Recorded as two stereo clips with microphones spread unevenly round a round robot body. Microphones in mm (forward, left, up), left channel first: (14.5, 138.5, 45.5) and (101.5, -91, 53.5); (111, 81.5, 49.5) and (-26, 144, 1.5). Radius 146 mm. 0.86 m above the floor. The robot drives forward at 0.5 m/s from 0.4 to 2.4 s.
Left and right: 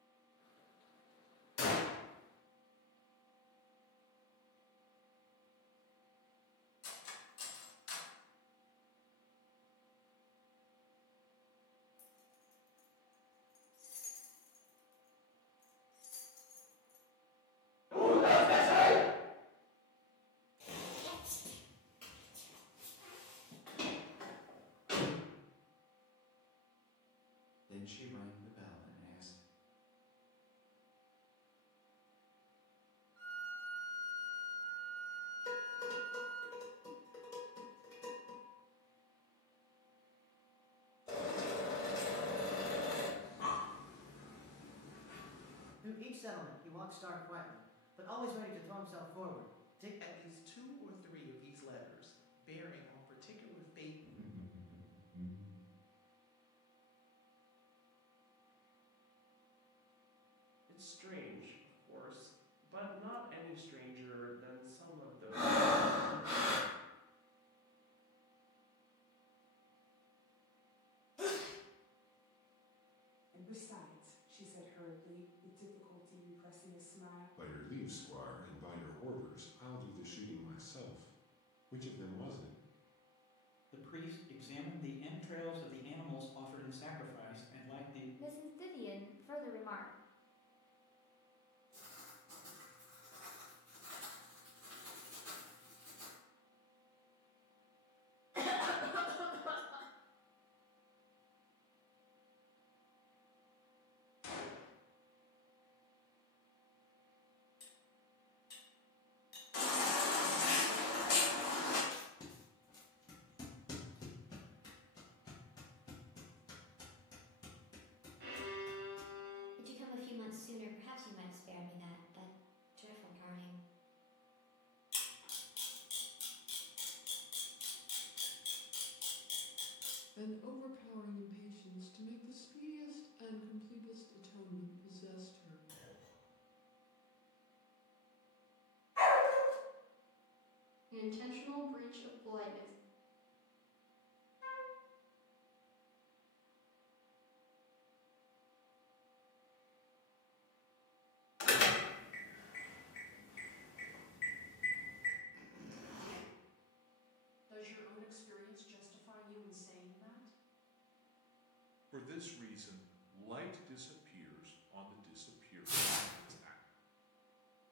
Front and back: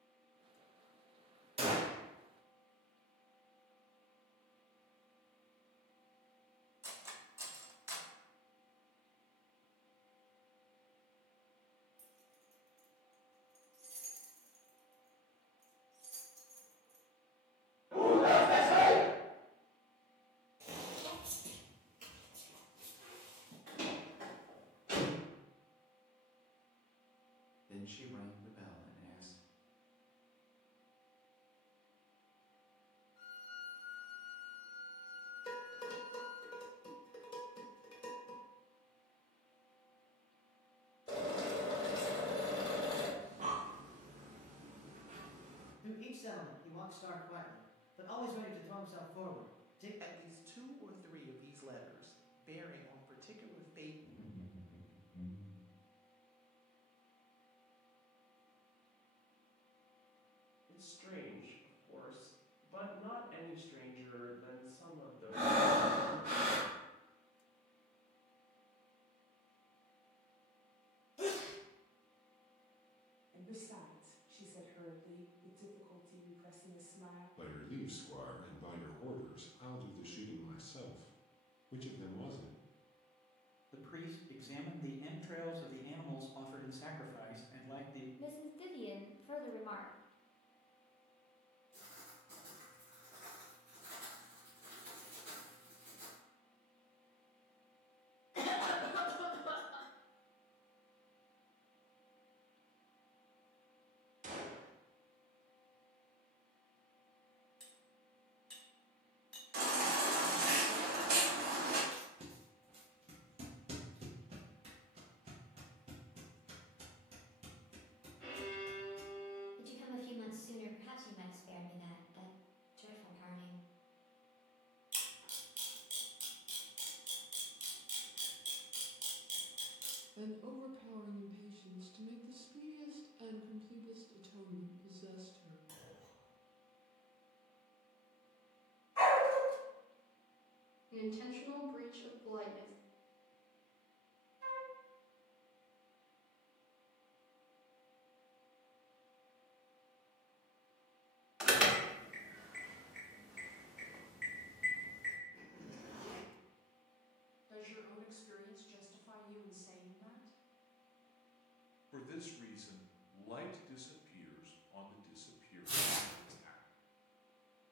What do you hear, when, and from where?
1.6 s a gunshot: 125° left, 1.2 m; by 2.0 s 130° left, 1.3 m
6.8 s cutlery clinking: 80° left, 0.8 m
12.0 s keys jangling: 120° left, 0.7 m
17.9 s a shout: 175° right, 0.9 m
20.6 s footsteps: 65° left, 1.0 m; by 23.6 s 150° right, 2 m
23.7 s a door slam: 160° right, 1.2 m
27.7 s a man speaking: 80° left, 1.1 m
33.2 s a violin: 35° right, 1.5 m
35.5 s dishes clattering: 35° left, 1.7 m
41.1 s a drill: 35° left, 1.4 m
43.2 s breathing: 160° left, 0.6 m
45.8 s a man speaking: 10° left, 1.0 m
50.0 s a woman speaking: 105° left, 0.8 m
54.0 s laughter: 80° right, 0.6 m
60.7 s a woman speaking: 75° right, 0.8 m
65.3 s breathing: 145° right, 1.8 m
71.2 s a sneeze: 25° left, 1.3 m
73.3 s a woman speaking: 175° right, 1.5 m
77.4 s a man speaking: 35° left, 0.9 m
83.7 s a man speaking: 55° left, 1.1 m
88.2 s a woman speaking: 35° left, 0.8 m
91.7 s writing: 145° right, 1.4 m
98.3 s a cough: 5° left, 0.5 m
104.2 s a gunshot: 120° left, 0.7 m
107.6 s cutlery clinking: 60° left, 1.4 m
109.5 s a baby crying: 165° left, 0.8 m
111.9 s tape being pulled: 175° right, 0.8 m
118.2 s a violin: 120° right, 0.7 m
119.6 s a woman speaking: 50° right, 0.8 m
124.9 s a camera shutter: 120° left, 1.4 m
130.2 s a woman speaking: 155° left, 0.5 m
135.7 s a clunk: 70° left, 1.3 m
139.0 s a dog barking: 35° left, 1.8 m
140.9 s a woman speaking: 50° right, 1.3 m
144.4 s a flute: 165° left, 0.6 m
151.4 s an alarm: 70° left, 1.0 m
155.3 s a zipper: 100° right, 0.8 m
157.5 s a woman speaking: 45° left, 1.5 m
161.9 s a man speaking: 30° right, 0.6 m
165.7 s tearing paper: 140° right, 1.0 m